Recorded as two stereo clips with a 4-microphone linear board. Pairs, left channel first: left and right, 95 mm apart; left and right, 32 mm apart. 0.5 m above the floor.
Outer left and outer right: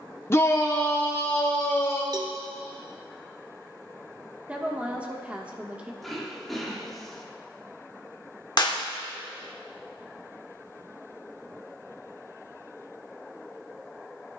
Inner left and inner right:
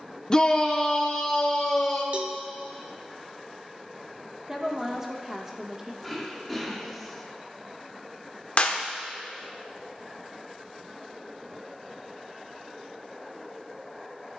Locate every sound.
0.3 s a shout: 25° left (ahead or behind), 0.7 m
2.1 s a cowbell: 45° right (ahead or behind), 0.7 m
4.5 s a woman speaking: 15° right (ahead or behind), 1.0 m
6.0 s throat clearing: centre (ahead or behind), 1.3 m
8.6 s a clap: 45° left (ahead or behind), 1.0 m